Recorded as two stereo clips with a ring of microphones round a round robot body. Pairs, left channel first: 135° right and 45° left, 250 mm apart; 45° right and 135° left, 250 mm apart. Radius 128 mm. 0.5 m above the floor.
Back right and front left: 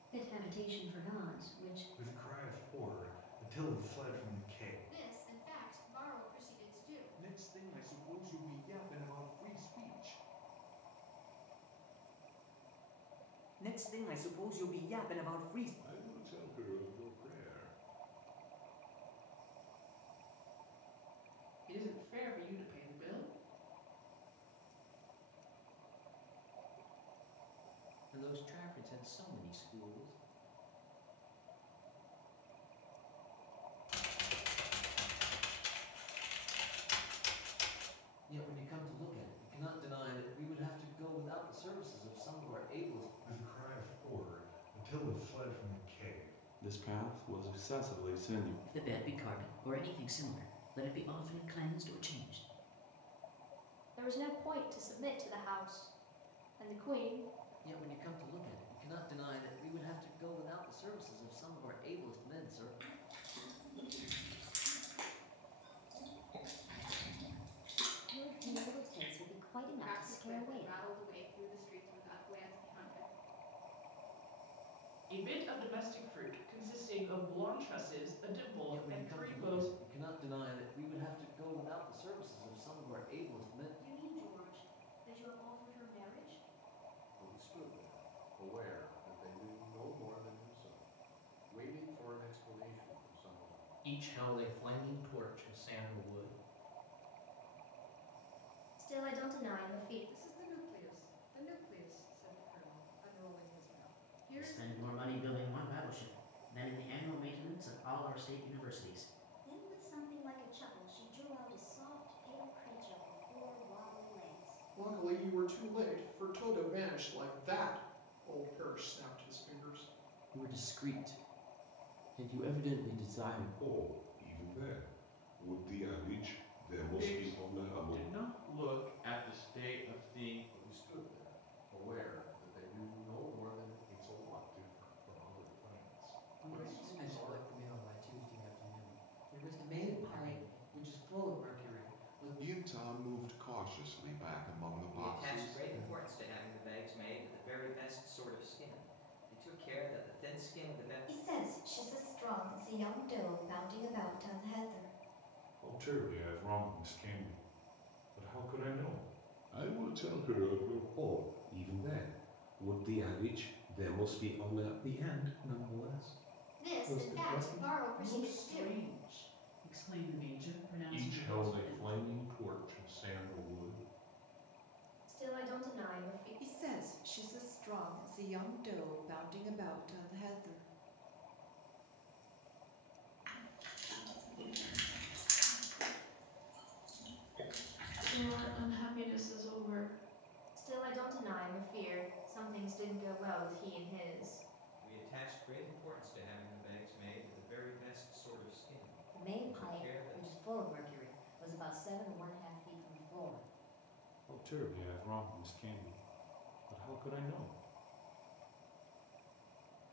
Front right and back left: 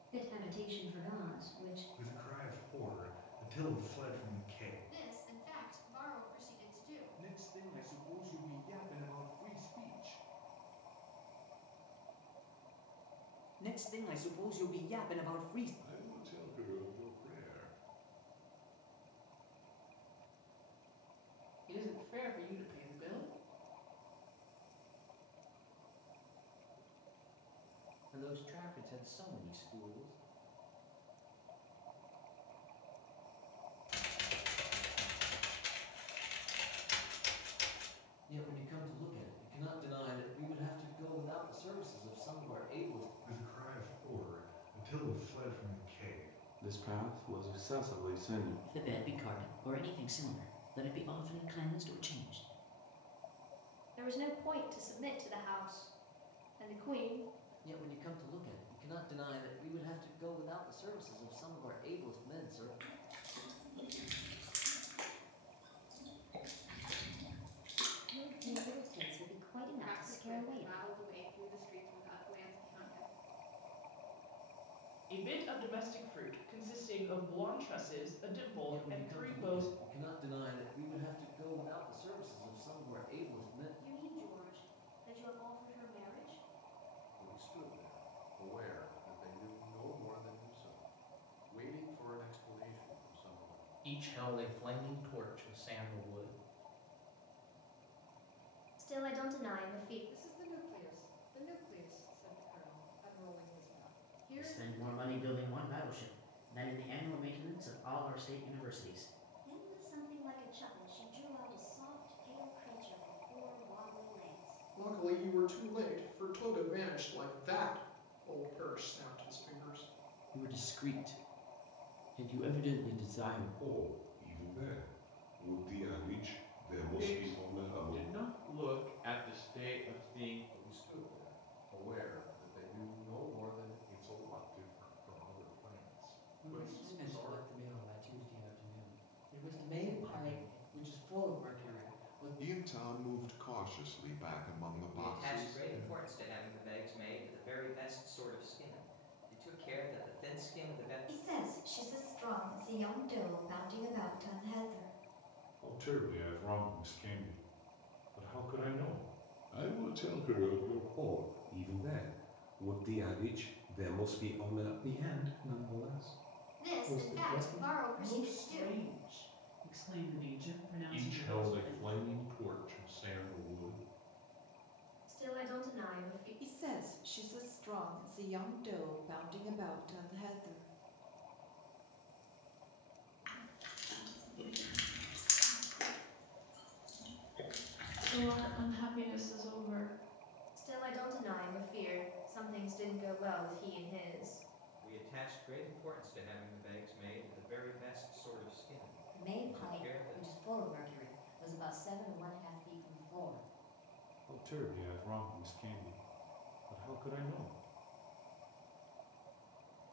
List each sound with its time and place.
0.1 s a woman speaking: 170° right, 2.0 m
2.0 s a man speaking: 60° right, 1.2 m
4.9 s a woman speaking: 90° right, 2 m
7.2 s a man speaking: 95° left, 0.7 m
13.6 s a man speaking: 70° right, 0.7 m
15.8 s a man speaking: 120° left, 0.8 m
21.7 s a woman speaking: 75° left, 1.2 m
28.1 s a man speaking: 145° right, 0.9 m
33.9 s typing on a keyboard: 100° right, 0.5 m
38.3 s a man speaking: 75° right, 1.2 m
43.2 s a man speaking: 170° left, 2 m
46.6 s a man speaking: 165° right, 0.7 m
48.6 s a man speaking: 100° right, 0.9 m
54.0 s a woman speaking: 110° left, 0.8 m
57.6 s a man speaking: 110° right, 0.8 m
62.8 s crushing: 120° left, 1.1 m
68.1 s a woman speaking: 170° left, 0.7 m
69.7 s a woman speaking: straight behind, 1.7 m
75.1 s a woman speaking: 10° left, 1.2 m
78.7 s a man speaking: 130° left, 0.8 m
83.8 s a woman speaking: 100° right, 1.3 m
87.2 s a man speaking: 30° right, 1.1 m
93.8 s a man speaking: 135° right, 1.7 m
98.8 s a woman speaking: 135° right, 1.1 m
100.1 s a woman speaking: 110° right, 1.0 m
104.4 s a man speaking: 115° right, 0.9 m
109.5 s a woman speaking: 155° left, 1.5 m
114.8 s a woman speaking: 10° right, 1.4 m
120.3 s a man speaking: 20° right, 0.7 m
123.6 s a man speaking: 175° left, 1.3 m
127.0 s a man speaking: 145° right, 1.0 m
130.5 s a man speaking: 105° right, 2.5 m
133.9 s a man speaking: 85° left, 0.9 m
136.4 s a man speaking: 160° left, 1.2 m
139.6 s a woman speaking: 75° left, 1.2 m
142.4 s a man speaking: straight ahead, 0.7 m
144.9 s a man speaking: 85° right, 1.3 m
151.1 s a woman speaking: 170° left, 1.9 m
155.6 s a man speaking: 10° left, 1.5 m
159.5 s a man speaking: straight ahead, 0.7 m
161.0 s a man speaking: 80° left, 0.7 m
164.8 s a man speaking: 170° left, 0.8 m
166.6 s a woman speaking: 75° right, 1.3 m
168.0 s a woman speaking: 175° left, 2 m
170.9 s a man speaking: 95° left, 1.1 m
175.1 s a woman speaking: 110° left, 2.0 m
176.4 s a woman speaking: 75° left, 0.8 m
183.3 s crushing: 5° right, 0.9 m
188.0 s a woman speaking: 160° right, 1.5 m
190.6 s a woman speaking: 25° right, 1.5 m
194.8 s a man speaking: 140° right, 1.4 m
199.1 s a woman speaking: 60° right, 1.4 m
204.3 s a man speaking: 175° right, 0.7 m